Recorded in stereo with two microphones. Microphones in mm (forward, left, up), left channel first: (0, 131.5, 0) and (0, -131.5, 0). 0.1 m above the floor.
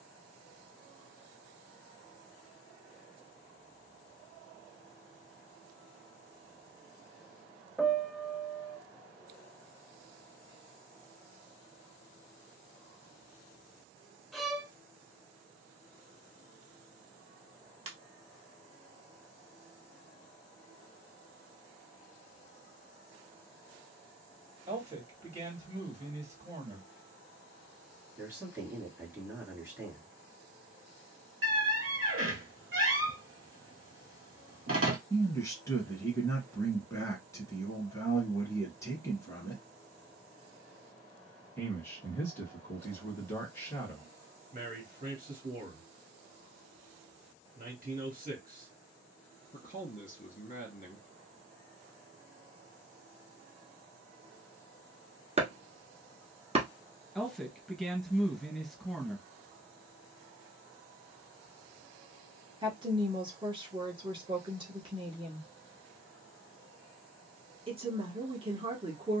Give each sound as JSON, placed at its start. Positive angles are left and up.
{"t": 7.8, "sound": "a piano", "side_deg": 0, "distance_m": 0.9}
{"t": 14.3, "sound": "a violin", "side_deg": 0, "distance_m": 1.8}
{"t": 17.9, "sound": "a ringtone", "side_deg": -55, "distance_m": 1.0}
{"t": 24.7, "sound": "a man speaking", "side_deg": -25, "distance_m": 2.0}
{"t": 28.2, "sound": "a man speaking", "side_deg": -10, "distance_m": 1.6}
{"t": 31.4, "sound": "a squeak", "side_deg": -55, "distance_m": 1.2}
{"t": 35.1, "sound": "a man speaking", "side_deg": 10, "distance_m": 1.5}
{"t": 41.6, "sound": "a man speaking", "side_deg": 10, "distance_m": 1.8}
{"t": 44.5, "sound": "a man speaking", "side_deg": -35, "distance_m": 1.7}
{"t": 49.5, "sound": "a man speaking", "side_deg": 30, "distance_m": 2.0}
{"t": 55.4, "sound": "chopping", "side_deg": -25, "distance_m": 1.0}
{"t": 57.1, "sound": "a man speaking", "side_deg": 0, "distance_m": 1.2}
{"t": 62.6, "sound": "a woman speaking", "side_deg": -20, "distance_m": 1.1}
{"t": 67.7, "sound": "a woman speaking", "side_deg": -20, "distance_m": 1.2}